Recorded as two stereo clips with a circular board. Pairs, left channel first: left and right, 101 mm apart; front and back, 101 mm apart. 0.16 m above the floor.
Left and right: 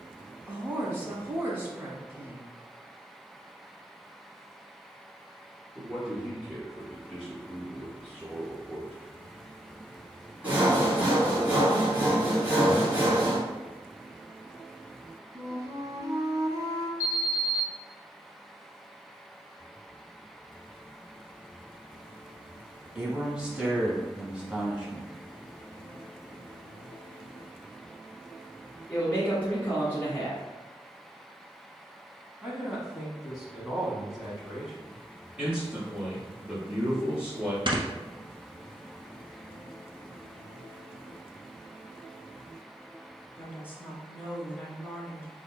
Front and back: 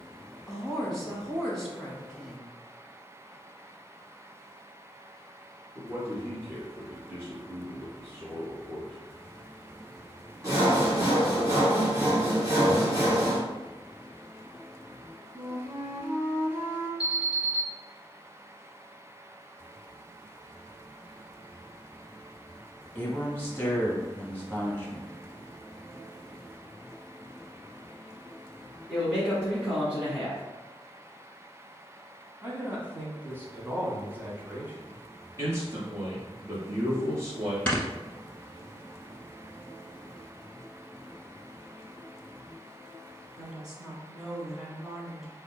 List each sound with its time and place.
0.5 s a woman speaking: 85° right, 1.0 m
5.8 s a man speaking: 170° right, 1.4 m
10.4 s sawing: 155° right, 2.0 m
15.3 s a flute: 125° right, 0.7 m
17.0 s an alarm: 120° right, 1.7 m
22.9 s a man speaking: 30° right, 1.0 m
28.9 s a man speaking: 125° left, 1.2 m
32.4 s a man speaking: 165° right, 1.0 m
35.4 s a man speaking: 160° right, 1.3 m
37.7 s snoring: 75° right, 0.9 m
43.4 s a woman speaking: 105° left, 1.1 m